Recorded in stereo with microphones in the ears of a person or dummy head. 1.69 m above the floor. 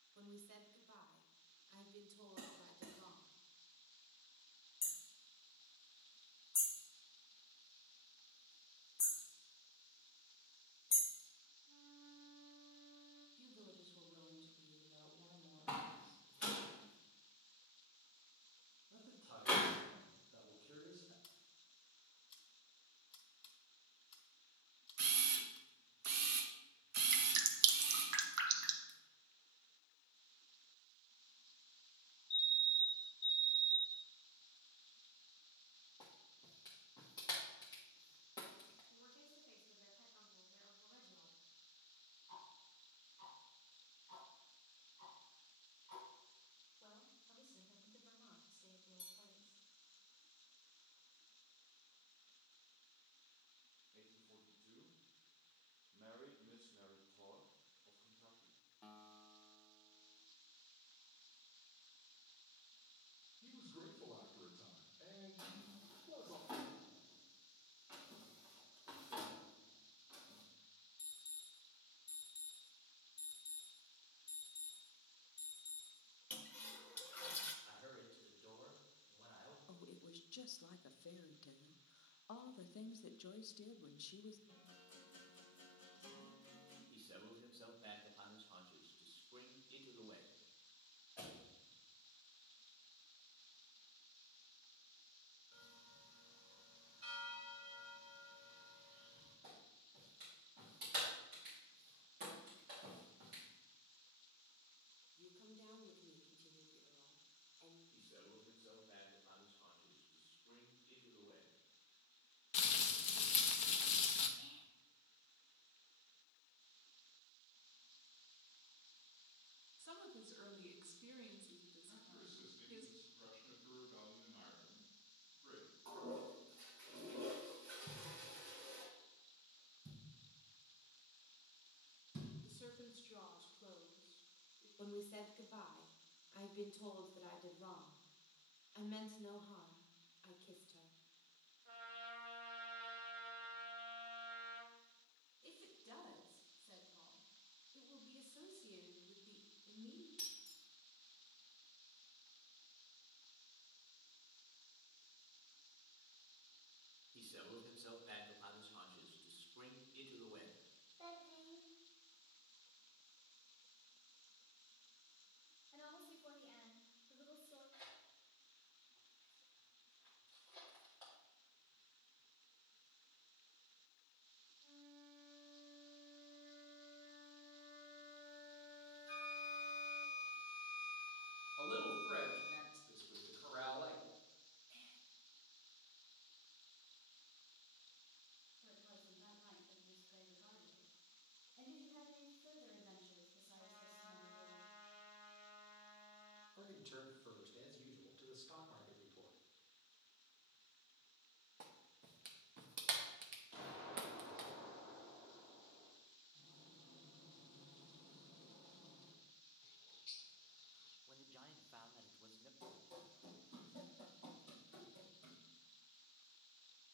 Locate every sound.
0.1 s a woman speaking: 75° right (ahead or behind), 1.1 m
2.4 s a cough: 85° right, 0.7 m
4.8 s hammering: 25° left (ahead or behind), 0.7 m
11.7 s a flute: 65° right (ahead or behind), 0.5 m
13.4 s a woman speaking: 25° right (ahead or behind), 1.4 m
15.7 s a door slam: 5° left (ahead or behind), 1.9 m
18.9 s a man speaking: 55° right (ahead or behind), 1.3 m
21.2 s scissors: 30° left (ahead or behind), 1.0 m
25.0 s a camera shutter: 50° right (ahead or behind), 0.7 m
27.1 s dripping: 65° right (ahead or behind), 1.1 m
32.3 s a fire alarm: 40° left (ahead or behind), 1.7 m
36.0 s a clap: 20° left (ahead or behind), 1.4 m
38.9 s a woman speaking: 80° right, 3.5 m
42.3 s ticking: 60° right (ahead or behind), 3.5 m
46.8 s a woman speaking: 20° left (ahead or behind), 1.5 m
49.0 s a bell: 25° left (ahead or behind), 0.9 m
53.9 s a man speaking: 45° right (ahead or behind), 0.8 m
58.8 s a guitar: 5° left (ahead or behind), 0.7 m
63.4 s a man speaking: 15° right (ahead or behind), 2.5 m
65.4 s a drawer: 5° right (ahead or behind), 1.4 m
71.0 s an alarm: 25° left (ahead or behind), 2 m
76.3 s a toilet flushing: 10° left (ahead or behind), 0.7 m
77.6 s a man speaking: 30° right (ahead or behind), 3 m
79.7 s a woman speaking: 80° left, 0.6 m
84.5 s a guitar: 25° left (ahead or behind), 1.5 m
86.9 s a man speaking: 20° right (ahead or behind), 0.8 m
91.2 s a door slam: 10° left (ahead or behind), 1.5 m
95.5 s a bell: 30° right (ahead or behind), 3 m
99.4 s a clap: 40° right (ahead or behind), 3 m
105.2 s a woman speaking: 40° right (ahead or behind), 1.6 m
107.9 s a man speaking: 60° right (ahead or behind), 3 m
112.5 s crumpling: 40° left (ahead or behind), 0.5 m
114.4 s whispering: 30° right (ahead or behind), 2.5 m
119.8 s a woman speaking: 50° right (ahead or behind), 0.9 m
121.9 s a man speaking: 75° right (ahead or behind), 3.5 m
125.8 s a toilet flushing: 65° right (ahead or behind), 2.5 m
127.9 s a thud: 55° right (ahead or behind), 3 m
132.4 s a woman speaking: 45° left (ahead or behind), 2 m
134.8 s a woman speaking: 40° left (ahead or behind), 1.0 m
141.7 s a trumpet: 45° right (ahead or behind), 1.1 m
145.4 s a woman speaking: 25° right (ahead or behind), 2.5 m
150.2 s breaking glass: centre (ahead or behind), 2.5 m
157.1 s a man speaking: 70° right (ahead or behind), 1.6 m
161.0 s a child speaking: 20° right (ahead or behind), 2.5 m
165.7 s a woman speaking: 15° left (ahead or behind), 0.9 m
167.7 s tearing paper: 10° left (ahead or behind), 2 m
174.6 s a flute: 15° left (ahead or behind), 0.9 m
179.1 s a flute: 25° right (ahead or behind), 3 m
181.6 s a woman speaking: 70° right (ahead or behind), 2.5 m
183.0 s a dropped coin: 50° right (ahead or behind), 2 m
184.7 s whispering: 60° right (ahead or behind), 0.9 m
188.6 s a woman speaking: 35° right (ahead or behind), 2.5 m
193.6 s a trumpet: 40° left (ahead or behind), 2.5 m
196.5 s a man speaking: 25° right (ahead or behind), 2.5 m
201.6 s a clap: 40° right (ahead or behind), 0.6 m
203.5 s an explosion: 45° right (ahead or behind), 1.5 m
206.3 s breathing: 40° left (ahead or behind), 1.7 m
209.6 s a bird: 25° left (ahead or behind), 1.0 m
211.1 s a man speaking: 5° right (ahead or behind), 0.7 m
212.6 s running footsteps: 25° right (ahead or behind), 3 m; by 215.4 s 50° right (ahead or behind), 3 m